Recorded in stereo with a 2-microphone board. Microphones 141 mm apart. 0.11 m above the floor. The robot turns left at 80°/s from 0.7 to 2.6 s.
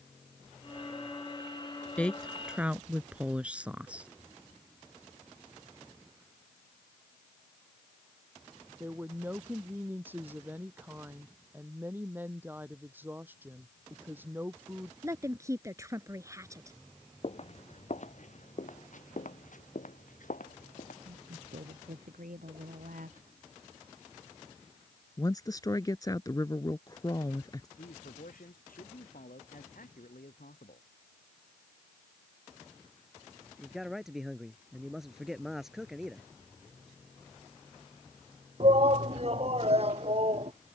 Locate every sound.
2.0 s a woman speaking: 10° left (ahead or behind); by 4.1 s 10° right (ahead or behind)
8.8 s a woman speaking: 15° right (ahead or behind)
15.0 s a woman speaking: 20° right (ahead or behind)
17.2 s footsteps: 45° left (ahead or behind); by 20.9 s 70° left (ahead or behind)
21.1 s a woman speaking: 75° right (ahead or behind)
25.2 s a woman speaking: 25° left (ahead or behind)
27.8 s a man speaking: 80° left
33.6 s a man speaking: 5° right (ahead or behind)
38.6 s a shout: 45° right (ahead or behind)